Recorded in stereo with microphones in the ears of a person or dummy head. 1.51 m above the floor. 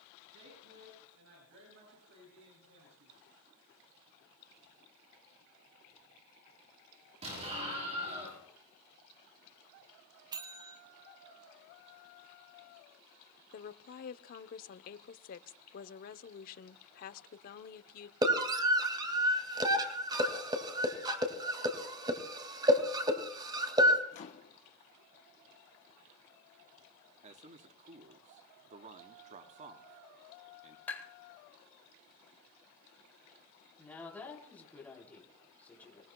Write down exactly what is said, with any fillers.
Stay good, and I very much appreciate being here. The reply of Congress on April sixth was a resolution passed with only a few... As soon as it cools, the run drops off. And now that is a good idea, said Judith.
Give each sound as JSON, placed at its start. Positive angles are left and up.
{"t": 0.3, "sound": "a woman speaking", "side_deg": -65, "distance_m": 8.5}
{"t": 7.2, "sound": "an explosion", "side_deg": -35, "distance_m": 8.5}
{"t": 10.3, "sound": "a bell", "side_deg": -20, "distance_m": 1.1}
{"t": 13.5, "sound": "a woman speaking", "side_deg": 50, "distance_m": 0.8}
{"t": 18.2, "sound": "a scream", "side_deg": -25, "distance_m": 2.0}
{"t": 24.1, "sound": "a microwave", "side_deg": 40, "distance_m": 0.9}
{"t": 27.2, "sound": "a man speaking", "side_deg": -35, "distance_m": 1.0}
{"t": 30.9, "sound": "tapping", "side_deg": 10, "distance_m": 2.5}
{"t": 33.8, "sound": "a woman speaking", "side_deg": 10, "distance_m": 4.0}